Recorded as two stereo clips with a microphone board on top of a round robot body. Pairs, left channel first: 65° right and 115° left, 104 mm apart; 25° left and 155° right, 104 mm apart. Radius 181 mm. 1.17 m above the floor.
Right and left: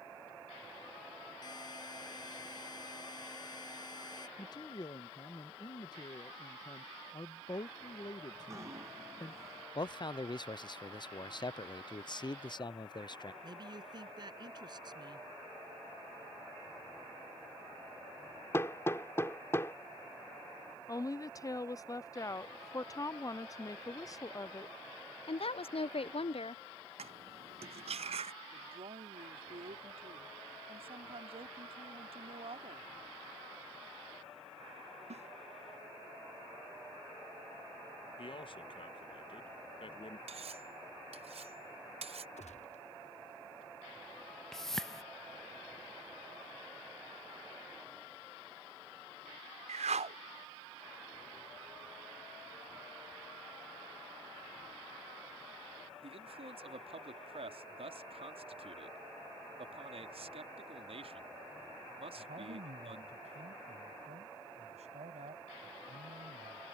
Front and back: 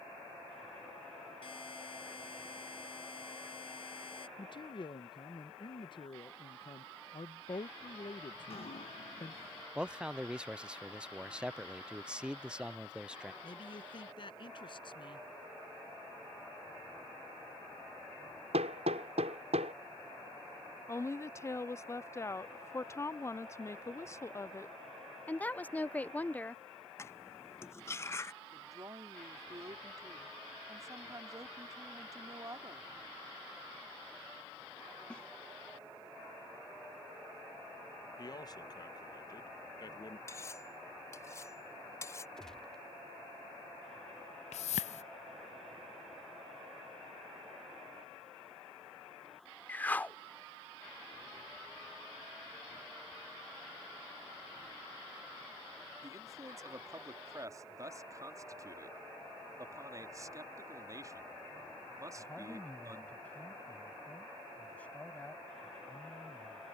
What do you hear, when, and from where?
1.4 s a buzzer: 15° right
4.4 s a man speaking: 20° right
8.3 s dripping: 50° left
9.8 s a man speaking: 80° right
13.4 s a man speaking: 65° left
18.5 s hammering: 135° right
20.9 s a woman speaking: 30° right
25.3 s a woman speaking: 50° right
27.0 s cutlery clinking: 90° left
28.5 s a woman speaking: 145° left
35.1 s a snare drum: 105° left
38.2 s a man speaking: 30° right
40.3 s cutlery clinking: 85° left
42.4 s a gunshot: 60° right
44.5 s a whoosh: 20° left
49.7 s a whoosh: 100° left
56.0 s a man speaking: 140° left
62.2 s a man speaking: 100° left